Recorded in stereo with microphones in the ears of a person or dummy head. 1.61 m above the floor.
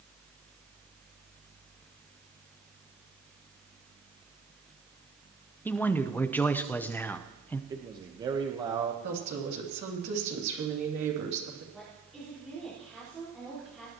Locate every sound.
5.7 s a man speaking: 10° left (ahead or behind), 0.7 m
7.7 s a man speaking: 25° right (ahead or behind), 1.2 m
9.0 s a woman speaking: 60° right (ahead or behind), 3 m
11.7 s a woman speaking: 5° right (ahead or behind), 5 m